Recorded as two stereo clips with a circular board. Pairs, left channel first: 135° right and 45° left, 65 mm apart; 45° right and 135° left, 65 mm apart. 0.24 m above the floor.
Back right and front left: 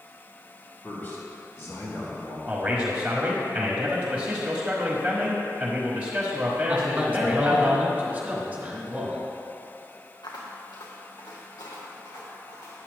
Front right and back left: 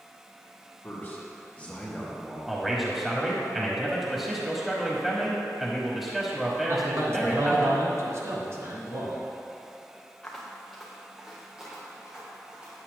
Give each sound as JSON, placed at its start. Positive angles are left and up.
{"t": 0.8, "sound": "a man speaking", "azimuth_deg": -80, "distance_m": 1.8}
{"t": 2.5, "sound": "a man speaking", "azimuth_deg": 55, "distance_m": 1.2}
{"t": 6.7, "sound": "a man speaking", "azimuth_deg": 110, "distance_m": 2.0}
{"t": 10.2, "sound": "footsteps", "azimuth_deg": -125, "distance_m": 1.8}